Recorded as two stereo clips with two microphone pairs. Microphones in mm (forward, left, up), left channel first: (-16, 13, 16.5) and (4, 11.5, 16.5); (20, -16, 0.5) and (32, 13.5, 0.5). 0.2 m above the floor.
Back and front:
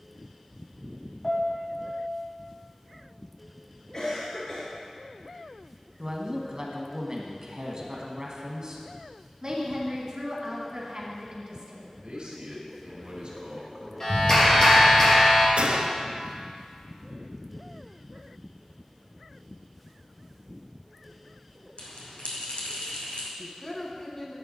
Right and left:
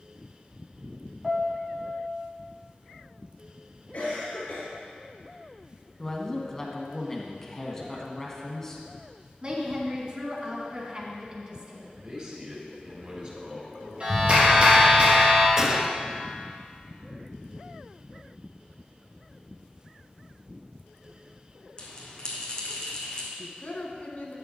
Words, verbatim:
Do I look like a woman who cares about a reference? Lady Henry drew out her hand in disdain. They see it in what is called a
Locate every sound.
1.2 s a piano: 105° left, 1.4 m
3.9 s a cough: 145° right, 3 m
6.0 s a woman speaking: 45° right, 1.4 m
9.4 s a woman speaking: 25° left, 1.8 m
12.0 s a man speaking: 15° left, 3 m
14.0 s a clap: 115° left, 3.5 m
15.6 s a gunshot: 10° right, 0.7 m
21.8 s a bell: straight behind, 2 m
23.4 s a woman speaking: 135° right, 1.7 m